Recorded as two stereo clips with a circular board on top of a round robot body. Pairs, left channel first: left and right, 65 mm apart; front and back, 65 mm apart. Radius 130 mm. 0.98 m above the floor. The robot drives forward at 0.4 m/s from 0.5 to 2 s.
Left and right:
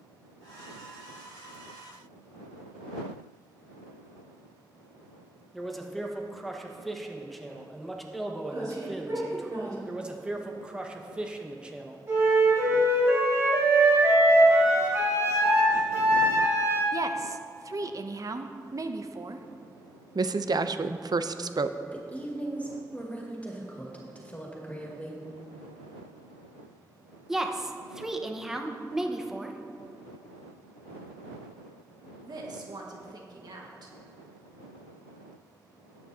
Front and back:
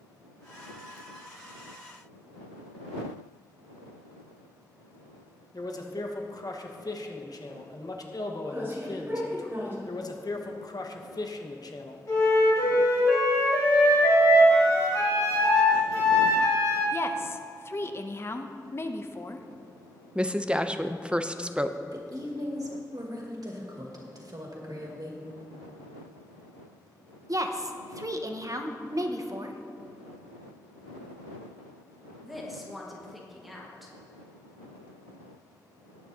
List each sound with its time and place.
5.5 s a man speaking: straight ahead, 1.4 m
8.5 s a woman speaking: 120° right, 4 m
9.8 s a man speaking: 15° right, 1.0 m
12.1 s a flute: 40° right, 2 m
16.9 s a woman speaking: 50° right, 0.6 m
20.1 s a woman speaking: 105° right, 0.6 m
21.8 s a woman speaking: 160° left, 2.5 m
27.3 s a woman speaking: 175° right, 1.1 m
32.2 s a woman speaking: 90° right, 1.7 m